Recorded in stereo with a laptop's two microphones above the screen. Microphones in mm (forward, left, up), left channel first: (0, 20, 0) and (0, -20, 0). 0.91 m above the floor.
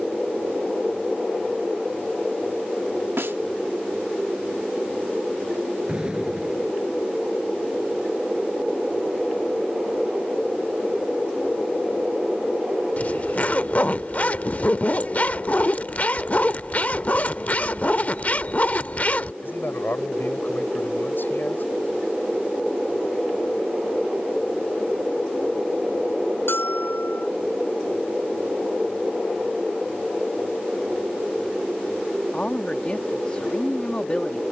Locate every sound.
3.2 s a snare drum: 80° right
5.9 s an explosion: 20° right (ahead or behind)
13.0 s a zipper: 40° left (ahead or behind)
19.4 s a man speaking: 60° left (ahead or behind)
26.5 s a bell: 70° left (ahead or behind)
32.3 s a man speaking: 25° left (ahead or behind)